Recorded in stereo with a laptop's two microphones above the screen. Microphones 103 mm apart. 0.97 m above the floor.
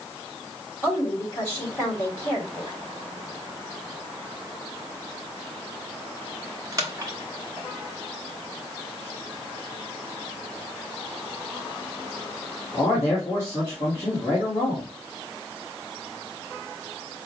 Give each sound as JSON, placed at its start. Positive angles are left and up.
{"t": 0.8, "sound": "a woman speaking", "side_deg": 25, "distance_m": 2.5}
{"t": 6.7, "sound": "a splash", "side_deg": -30, "distance_m": 0.7}
{"t": 12.7, "sound": "a man speaking", "side_deg": 30, "distance_m": 1.6}